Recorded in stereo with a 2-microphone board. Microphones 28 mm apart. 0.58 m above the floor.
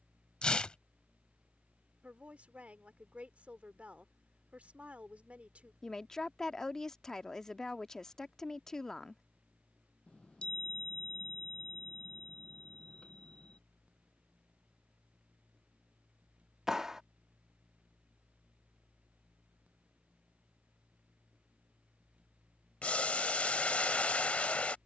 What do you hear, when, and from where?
0.4 s tearing paper: 40° left (ahead or behind)
2.0 s a woman speaking: 60° right (ahead or behind)
5.8 s a woman speaking: 20° left (ahead or behind)
10.1 s a chime: 40° left (ahead or behind)
16.7 s a clap: 20° right (ahead or behind)
22.8 s boiling: 55° left (ahead or behind)